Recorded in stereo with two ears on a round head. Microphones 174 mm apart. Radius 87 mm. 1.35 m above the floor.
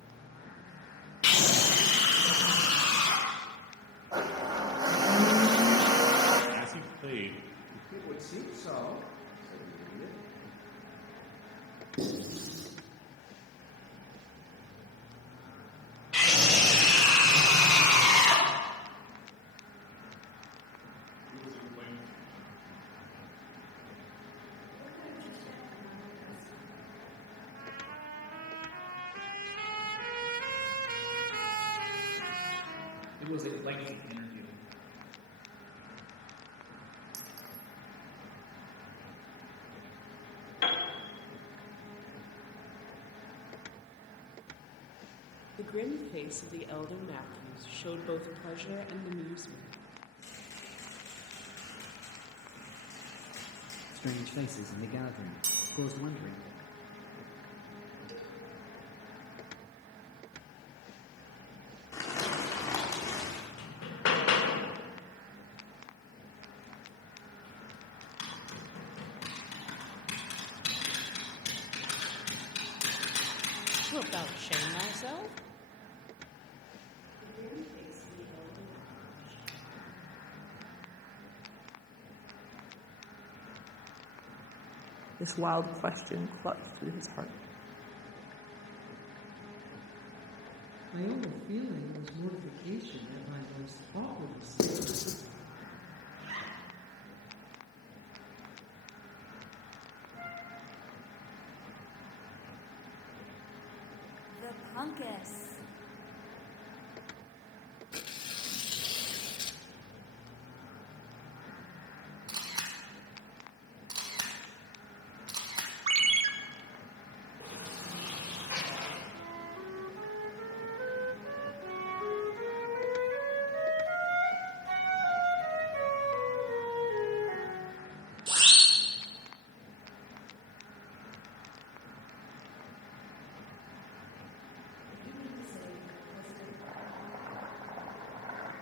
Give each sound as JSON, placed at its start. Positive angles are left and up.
{"t": 1.2, "sound": "a scream", "side_deg": 70, "distance_m": 0.6}
{"t": 4.1, "sound": "a blender", "side_deg": -20, "distance_m": 1.1}
{"t": 6.5, "sound": "a man speaking", "side_deg": -35, "distance_m": 0.9}
{"t": 7.9, "sound": "a man speaking", "side_deg": 50, "distance_m": 1.3}
{"t": 12.0, "sound": "writing", "side_deg": -45, "distance_m": 5.0}
{"t": 16.1, "sound": "a scream", "side_deg": -5, "distance_m": 6.0}
{"t": 21.2, "sound": "a man speaking", "side_deg": -5, "distance_m": 6.5}
{"t": 24.8, "sound": "a woman speaking", "side_deg": 45, "distance_m": 5.5}
{"t": 27.6, "sound": "a trumpet", "side_deg": -45, "distance_m": 1.0}
{"t": 33.2, "sound": "a man speaking", "side_deg": -50, "distance_m": 1.4}
{"t": 37.1, "sound": "a clink", "side_deg": -80, "distance_m": 2.0}
{"t": 40.6, "sound": "a piano", "side_deg": 50, "distance_m": 2.5}
{"t": 45.6, "sound": "a woman speaking", "side_deg": 30, "distance_m": 0.9}
{"t": 50.2, "sound": "typing on a keyboard", "side_deg": 15, "distance_m": 4.0}
{"t": 54.0, "sound": "a man speaking", "side_deg": 80, "distance_m": 0.6}
{"t": 55.4, "sound": "a chime", "side_deg": -65, "distance_m": 4.0}
{"t": 58.1, "sound": "a cowbell", "side_deg": -45, "distance_m": 1.7}
{"t": 61.9, "sound": "crumpling", "side_deg": 20, "distance_m": 2.5}
{"t": 63.6, "sound": "hammering", "side_deg": 75, "distance_m": 1.5}
{"t": 68.2, "sound": "tapping", "side_deg": 35, "distance_m": 5.0}
{"t": 73.9, "sound": "a man speaking", "side_deg": 0, "distance_m": 0.7}
{"t": 77.2, "sound": "a woman speaking", "side_deg": -35, "distance_m": 4.5}
{"t": 79.5, "sound": "a finger snap", "side_deg": -50, "distance_m": 1.0}
{"t": 85.2, "sound": "a woman speaking", "side_deg": -15, "distance_m": 0.5}
{"t": 90.9, "sound": "a woman speaking", "side_deg": -60, "distance_m": 0.9}
{"t": 94.6, "sound": "writing", "side_deg": 75, "distance_m": 1.0}
{"t": 96.1, "sound": "a zipper", "side_deg": -80, "distance_m": 2.0}
{"t": 100.2, "sound": "a flute", "side_deg": -20, "distance_m": 8.0}
{"t": 104.3, "sound": "a woman speaking", "side_deg": 15, "distance_m": 1.0}
{"t": 107.9, "sound": "tearing paper", "side_deg": 25, "distance_m": 0.7}
{"t": 112.3, "sound": "a camera shutter", "side_deg": -20, "distance_m": 1.3}
{"t": 115.9, "sound": "a ringtone", "side_deg": -35, "distance_m": 0.6}
{"t": 117.4, "sound": "a sliding door", "side_deg": -10, "distance_m": 4.0}
{"t": 119.1, "sound": "a flute", "side_deg": -75, "distance_m": 0.6}
{"t": 121.6, "sound": "a flute", "side_deg": -55, "distance_m": 1.7}
{"t": 128.3, "sound": "a siren", "side_deg": -25, "distance_m": 3.0}
{"t": 134.9, "sound": "a woman speaking", "side_deg": 45, "distance_m": 3.0}
{"t": 136.6, "sound": "chopping", "side_deg": -25, "distance_m": 1.4}